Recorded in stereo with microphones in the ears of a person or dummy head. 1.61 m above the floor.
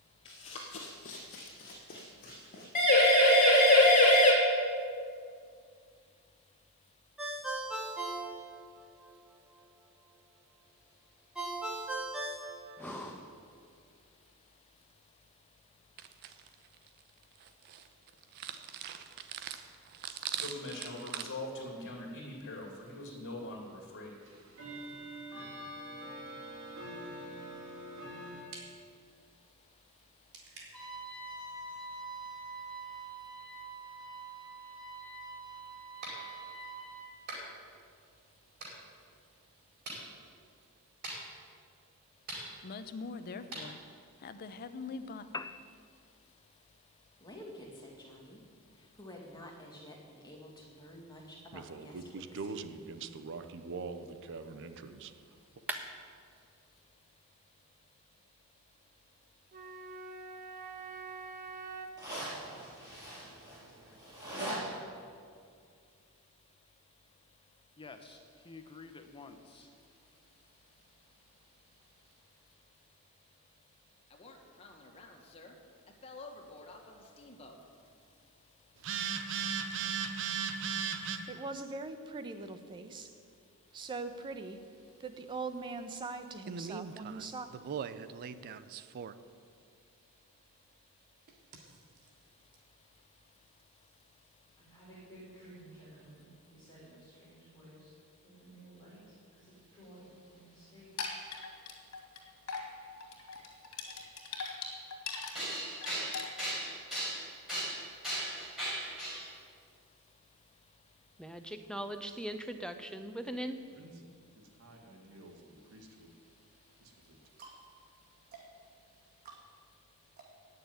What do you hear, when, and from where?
0.2 s running footsteps: 25° left (ahead or behind), 1.8 m; by 2.6 s 40° left (ahead or behind), 4.5 m
2.8 s a siren: 45° left (ahead or behind), 4 m; by 4.3 s 35° left (ahead or behind), 1.7 m
7.2 s a ringtone: 5° right (ahead or behind), 1.7 m
12.8 s breathing: 5° left (ahead or behind), 0.8 m
16.0 s tearing paper: 55° right (ahead or behind), 0.9 m
20.4 s a man speaking: 60° left (ahead or behind), 3 m
24.2 s ticking: 70° right (ahead or behind), 4 m
28.5 s a crack: 70° right (ahead or behind), 5 m
30.7 s a trumpet: 5° left (ahead or behind), 6 m
36.0 s a clap: 50° right (ahead or behind), 4.5 m
42.6 s a woman speaking: 50° left (ahead or behind), 0.9 m
45.3 s a piano: 20° left (ahead or behind), 0.6 m
47.2 s a woman speaking: 20° left (ahead or behind), 2.5 m
51.5 s a man speaking: 70° right (ahead or behind), 1.1 m
55.7 s a clap: 10° right (ahead or behind), 1.3 m
59.5 s a flute: 45° right (ahead or behind), 1.3 m
62.0 s a zipper: 15° right (ahead or behind), 6.5 m
67.8 s a man speaking: 25° left (ahead or behind), 1.0 m
74.1 s a man speaking: 30° left (ahead or behind), 2 m
78.8 s a phone buzzing: 70° right (ahead or behind), 1.3 m
81.3 s a woman speaking: 25° right (ahead or behind), 1.1 m
86.5 s a man speaking: 50° right (ahead or behind), 0.7 m
91.3 s a crack: 40° right (ahead or behind), 1.8 m
94.6 s a woman speaking: 15° left (ahead or behind), 5.5 m
101.0 s a chime: 75° left (ahead or behind), 2.5 m
105.3 s hammering: 5° right (ahead or behind), 7.5 m
111.2 s a woman speaking: centre (ahead or behind), 0.8 m
113.6 s a man speaking: 80° right, 2.5 m
117.4 s ticking: 50° right (ahead or behind), 2 m